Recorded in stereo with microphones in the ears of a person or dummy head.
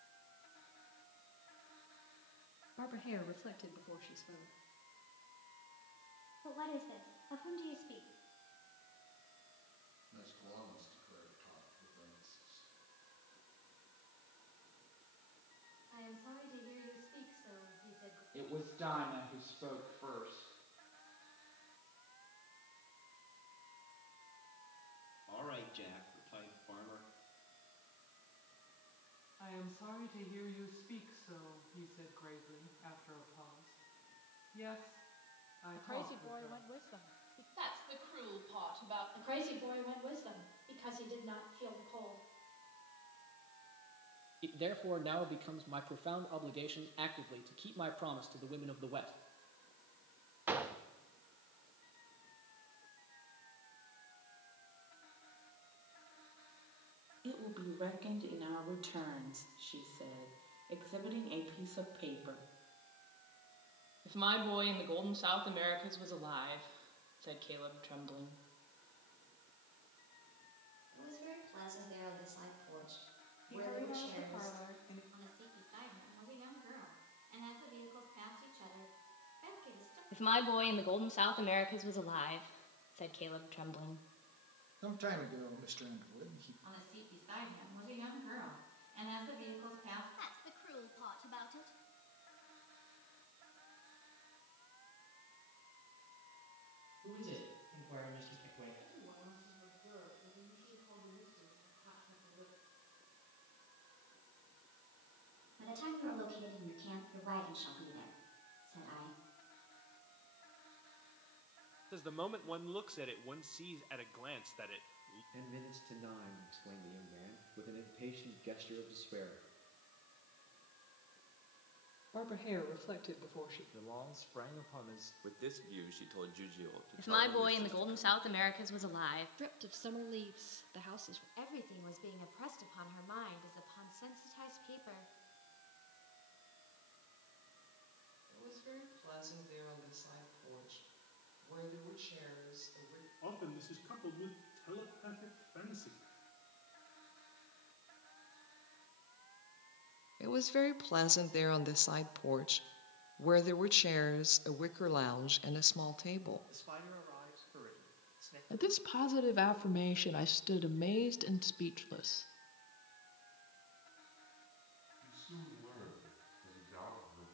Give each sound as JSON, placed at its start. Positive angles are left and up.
{"t": 2.8, "sound": "a woman speaking", "side_deg": 55, "distance_m": 1.0}
{"t": 6.4, "sound": "a woman speaking", "side_deg": 20, "distance_m": 2.5}
{"t": 10.1, "sound": "a man speaking", "side_deg": -80, "distance_m": 8.5}
{"t": 15.9, "sound": "a woman speaking", "side_deg": -25, "distance_m": 6.0}
{"t": 18.3, "sound": "a woman speaking", "side_deg": -10, "distance_m": 2.5}
{"t": 25.3, "sound": "a man speaking", "side_deg": 45, "distance_m": 2.5}
{"t": 29.4, "sound": "a woman speaking", "side_deg": 10, "distance_m": 5.5}
{"t": 35.8, "sound": "a woman speaking", "side_deg": 15, "distance_m": 1.0}
{"t": 37.6, "sound": "a woman speaking", "side_deg": -30, "distance_m": 4.5}
{"t": 39.1, "sound": "a woman speaking", "side_deg": -35, "distance_m": 5.0}
{"t": 44.4, "sound": "a man speaking", "side_deg": -35, "distance_m": 0.8}
{"t": 50.5, "sound": "a gunshot", "side_deg": -15, "distance_m": 0.6}
{"t": 57.2, "sound": "a woman speaking", "side_deg": -35, "distance_m": 2.5}
{"t": 64.0, "sound": "a woman speaking", "side_deg": -20, "distance_m": 2.0}
{"t": 70.9, "sound": "a woman speaking", "side_deg": -80, "distance_m": 5.5}
{"t": 73.5, "sound": "a woman speaking", "side_deg": 30, "distance_m": 2.5}
{"t": 75.1, "sound": "a woman speaking", "side_deg": -50, "distance_m": 3.0}
{"t": 80.1, "sound": "a woman speaking", "side_deg": 35, "distance_m": 1.1}
{"t": 84.8, "sound": "a man speaking", "side_deg": -55, "distance_m": 1.7}
{"t": 86.6, "sound": "a woman speaking", "side_deg": -45, "distance_m": 7.0}
{"t": 90.2, "sound": "a woman speaking", "side_deg": 55, "distance_m": 1.9}
{"t": 97.0, "sound": "a man speaking", "side_deg": -45, "distance_m": 4.5}
{"t": 98.8, "sound": "a woman speaking", "side_deg": -60, "distance_m": 6.0}
{"t": 105.6, "sound": "a woman speaking", "side_deg": -70, "distance_m": 7.5}
{"t": 111.9, "sound": "a man speaking", "side_deg": -10, "distance_m": 0.5}
{"t": 115.3, "sound": "a man speaking", "side_deg": -35, "distance_m": 1.5}
{"t": 122.1, "sound": "a woman speaking", "side_deg": 30, "distance_m": 2.0}
{"t": 123.7, "sound": "a man speaking", "side_deg": 10, "distance_m": 0.7}
{"t": 125.2, "sound": "a man speaking", "side_deg": -70, "distance_m": 1.2}
{"t": 127.0, "sound": "a woman speaking", "side_deg": 60, "distance_m": 0.7}
{"t": 129.4, "sound": "a woman speaking", "side_deg": -35, "distance_m": 0.6}
{"t": 131.4, "sound": "a woman speaking", "side_deg": 75, "distance_m": 1.2}
{"t": 138.3, "sound": "a woman speaking", "side_deg": -70, "distance_m": 5.5}
{"t": 143.2, "sound": "a man speaking", "side_deg": 60, "distance_m": 2.5}
{"t": 150.2, "sound": "a woman speaking", "side_deg": 65, "distance_m": 0.7}
{"t": 156.5, "sound": "a man speaking", "side_deg": -45, "distance_m": 2.0}
{"t": 158.5, "sound": "a woman speaking", "side_deg": 50, "distance_m": 0.6}
{"t": 165.0, "sound": "a man speaking", "side_deg": -25, "distance_m": 7.5}